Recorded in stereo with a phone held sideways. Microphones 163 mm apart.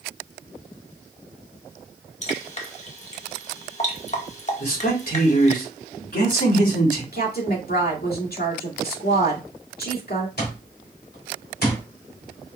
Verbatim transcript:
The spectators guessing his intent. Captain McBride was in charge of the squad. Chief got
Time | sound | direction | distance
2.2 | dripping | 45° left (ahead or behind) | 1.1 m
4.6 | a man speaking | 65° left (ahead or behind) | 3.5 m
7.1 | a woman speaking | 75° left (ahead or behind) | 2 m
10.4 | an alarm clock | 85° left | 2.5 m